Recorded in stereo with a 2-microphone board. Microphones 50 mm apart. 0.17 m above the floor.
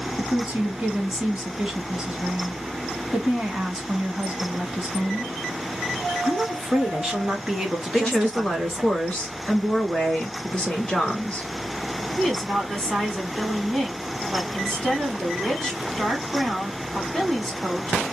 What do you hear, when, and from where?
0.2 s a woman speaking: 15° right (ahead or behind), 1.1 m
6.2 s a woman speaking: 5° right (ahead or behind), 1.2 m
7.9 s a woman speaking: 20° left (ahead or behind), 1.9 m
12.2 s a woman speaking: 15° left (ahead or behind), 1.6 m